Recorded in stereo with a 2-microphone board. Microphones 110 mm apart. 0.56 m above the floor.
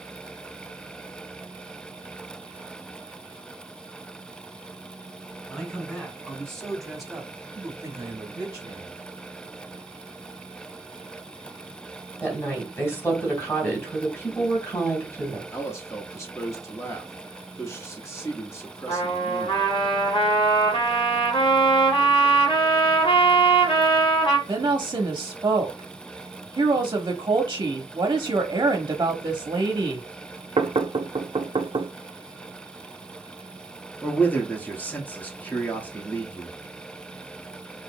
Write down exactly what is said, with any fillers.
When I come back, I'll be so dressed up, people think I am a rich man. That night, they slept at a cottage where the people were kind to them. Alice felt disposed to laugh, though she succeeded in suppressing it. Then Alcinous spoke. Heroes of the Colchi, what is your errand about this lady? Or whither does your senseless curiosity lead you?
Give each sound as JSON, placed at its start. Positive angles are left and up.
{"t": 5.5, "sound": "a man speaking", "side_deg": 10, "distance_m": 3.0}
{"t": 12.2, "sound": "a woman speaking", "side_deg": 20, "distance_m": 3.0}
{"t": 15.5, "sound": "a man speaking", "side_deg": 25, "distance_m": 0.9}
{"t": 18.9, "sound": "a trumpet", "side_deg": 50, "distance_m": 1.8}
{"t": 24.5, "sound": "a woman speaking", "side_deg": -35, "distance_m": 0.9}
{"t": 30.6, "sound": "knocking", "side_deg": -50, "distance_m": 0.8}
{"t": 34.0, "sound": "a man speaking", "side_deg": 15, "distance_m": 1.2}